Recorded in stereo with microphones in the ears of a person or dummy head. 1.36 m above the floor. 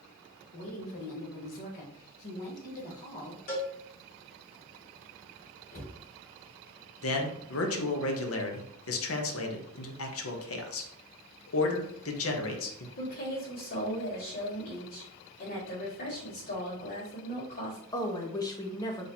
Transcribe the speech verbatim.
Waiting for the end of the mazurka, he went into the hall. Then, virtual regularity is translated into actual chaos. Order degenerates. Bouquets were sold at a shilling each, and at the refreshment stall, a glass of milk cost. Oh, I wish we'd never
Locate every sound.
0.5 s a woman speaking: 50° left (ahead or behind), 1.2 m
3.5 s a cowbell: 40° left (ahead or behind), 1.3 m
5.7 s a cupboard door: 45° left (ahead or behind), 1.5 m
7.0 s a man speaking: 70° left (ahead or behind), 0.9 m
13.0 s a woman speaking: 50° left (ahead or behind), 1.9 m
17.9 s a woman speaking: 20° left (ahead or behind), 0.6 m